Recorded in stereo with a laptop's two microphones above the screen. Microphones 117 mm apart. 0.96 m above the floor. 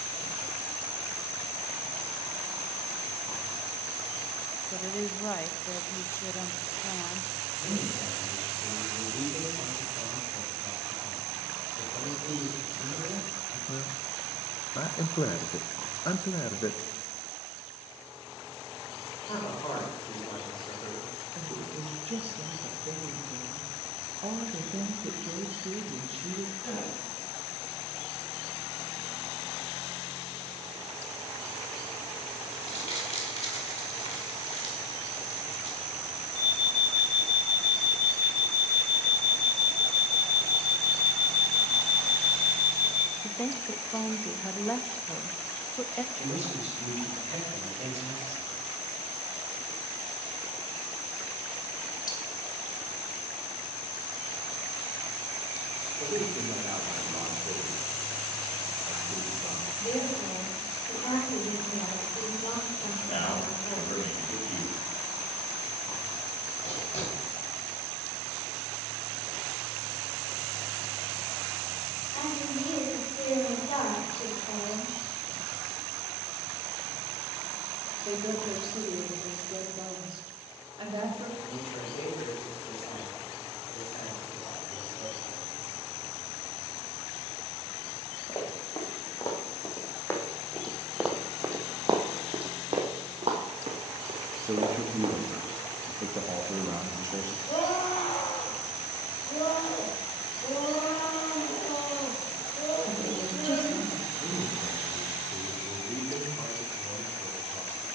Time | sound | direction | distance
4.7 | a woman speaking | 20° left (ahead or behind) | 0.6 m
7.6 | a man speaking | 60° right (ahead or behind) | 3 m
13.7 | a man speaking | 40° left (ahead or behind) | 0.5 m
19.3 | a man speaking | 45° left (ahead or behind) | 3 m
21.4 | a woman speaking | 55° right (ahead or behind) | 1.2 m
26.6 | a gasp | 10° left (ahead or behind) | 3.5 m
32.5 | crumpling | 70° left (ahead or behind) | 2 m
36.4 | an alarm | 75° left (ahead or behind) | 5 m
43.2 | a woman speaking | 15° left (ahead or behind) | 0.7 m
46.1 | a man speaking | 75° right (ahead or behind) | 3 m
52.1 | cutlery clinking | 35° left (ahead or behind) | 1.7 m
56.0 | a man speaking | 40° right (ahead or behind) | 3.5 m
59.8 | a woman speaking | 60° left (ahead or behind) | 4 m
63.1 | a man speaking | 75° left (ahead or behind) | 5 m
66.6 | writing | 80° left | 5 m
72.1 | a woman speaking | 65° left (ahead or behind) | 4 m
78.0 | a woman speaking | 45° right (ahead or behind) | 1.7 m
81.4 | a man speaking | 75° left (ahead or behind) | 5 m
88.3 | running footsteps | 40° left (ahead or behind) | 3 m
94.4 | a man speaking | 25° right (ahead or behind) | 1.5 m
97.5 | a scream | 75° left (ahead or behind) | 5 m
102.9 | a woman speaking | 50° left (ahead or behind) | 2.0 m
104.2 | a man speaking | 20° left (ahead or behind) | 2.5 m